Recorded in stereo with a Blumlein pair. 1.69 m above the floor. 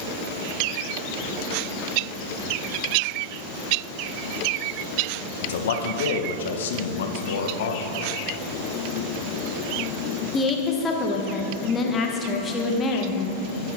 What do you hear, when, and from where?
5.4 s a man speaking: 60° left, 0.7 m
10.3 s a woman speaking: 20° left, 0.9 m